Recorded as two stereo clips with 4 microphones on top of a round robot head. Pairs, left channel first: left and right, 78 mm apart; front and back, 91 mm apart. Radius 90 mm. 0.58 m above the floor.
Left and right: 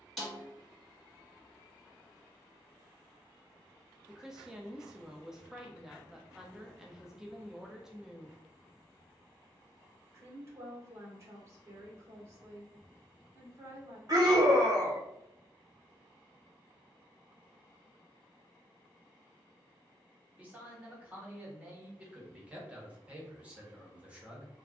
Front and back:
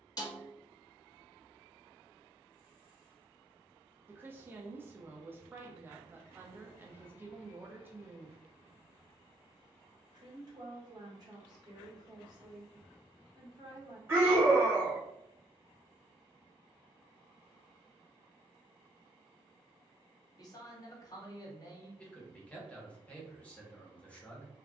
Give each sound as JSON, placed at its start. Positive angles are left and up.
{"t": 0.2, "sound": "a snare drum", "azimuth_deg": 0, "distance_m": 1.6}
{"t": 4.1, "sound": "a woman speaking", "azimuth_deg": -165, "distance_m": 0.6}
{"t": 10.1, "sound": "a woman speaking", "azimuth_deg": -140, "distance_m": 1.5}
{"t": 14.1, "sound": "a scream", "azimuth_deg": -120, "distance_m": 1.5}
{"t": 20.4, "sound": "a man speaking", "azimuth_deg": -25, "distance_m": 1.2}
{"t": 22.0, "sound": "a man speaking", "azimuth_deg": -50, "distance_m": 1.1}